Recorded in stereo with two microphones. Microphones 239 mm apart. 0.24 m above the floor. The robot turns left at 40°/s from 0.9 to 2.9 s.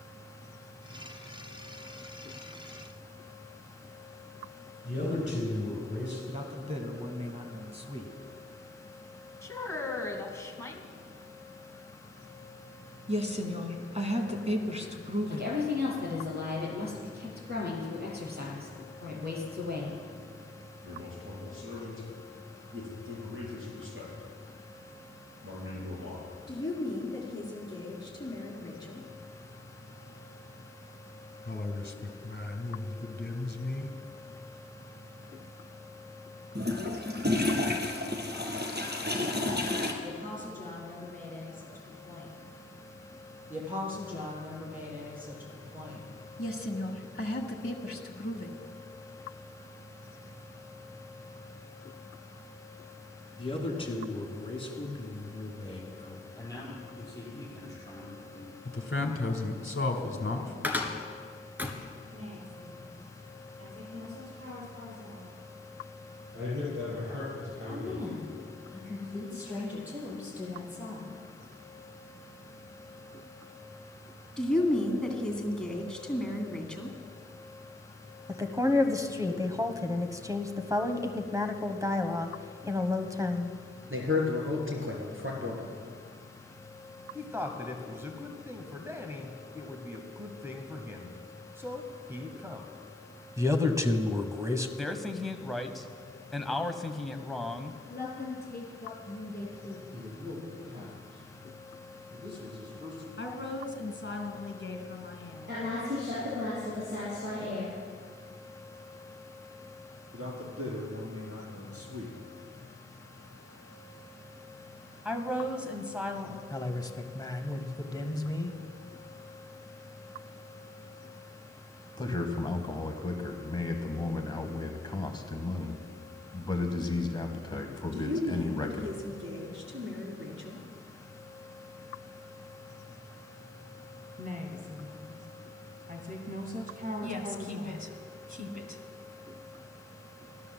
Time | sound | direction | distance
4.8 | a man speaking | 30° left (ahead or behind) | 3.5 m
6.3 | a man speaking | 25° right (ahead or behind) | 2 m
9.4 | a woman speaking | 10° left (ahead or behind) | 2.5 m
13.1 | a woman speaking | 25° right (ahead or behind) | 2 m
15.3 | a woman speaking | 40° right (ahead or behind) | 5 m
20.8 | a man speaking | 60° right (ahead or behind) | 6 m
26.5 | a woman speaking | 20° left (ahead or behind) | 4 m
31.4 | a man speaking | 50° left (ahead or behind) | 2 m
36.5 | a toilet flushing | 45° right (ahead or behind) | 2.0 m
40.0 | a woman speaking | 35° right (ahead or behind) | 4.5 m
43.5 | a woman speaking | 10° right (ahead or behind) | 5 m
46.4 | a woman speaking | 45° left (ahead or behind) | 1.5 m
53.4 | a man speaking | 20° left (ahead or behind) | 3 m
56.4 | a man speaking | 15° left (ahead or behind) | 7.5 m
58.6 | a man speaking | 50° left (ahead or behind) | 1.6 m
60.6 | a cupboard door | 5° right (ahead or behind) | 1.7 m
62.1 | a woman speaking | 75° right (ahead or behind) | 6 m
66.3 | a man speaking | 50° right (ahead or behind) | 6 m
67.7 | a woman speaking | 5° right (ahead or behind) | 6.5 m
74.4 | a woman speaking | 5° left (ahead or behind) | 2.5 m
78.3 | a woman speaking | 15° right (ahead or behind) | 1.1 m
83.9 | a man speaking | 60° right (ahead or behind) | 4 m
87.2 | a man speaking | 10° right (ahead or behind) | 1.2 m
93.4 | a man speaking | 15° right (ahead or behind) | 1.1 m
94.8 | a man speaking | centre (ahead or behind) | 1.0 m
97.9 | a woman speaking | 35° left (ahead or behind) | 4 m
99.9 | a man speaking | 20° right (ahead or behind) | 7.5 m
103.2 | a woman speaking | 55° left (ahead or behind) | 2 m
105.5 | a woman speaking | 45° right (ahead or behind) | 6 m
110.1 | a man speaking | 70° right (ahead or behind) | 4.5 m
115.0 | a woman speaking | 5° right (ahead or behind) | 1.4 m
116.5 | a man speaking | 15° left (ahead or behind) | 1.2 m
122.0 | a man speaking | 20° left (ahead or behind) | 1.3 m
127.9 | a woman speaking | 60° right (ahead or behind) | 3 m
134.2 | a woman speaking | 35° right (ahead or behind) | 1.8 m
137.0 | a woman speaking | 35° right (ahead or behind) | 1.8 m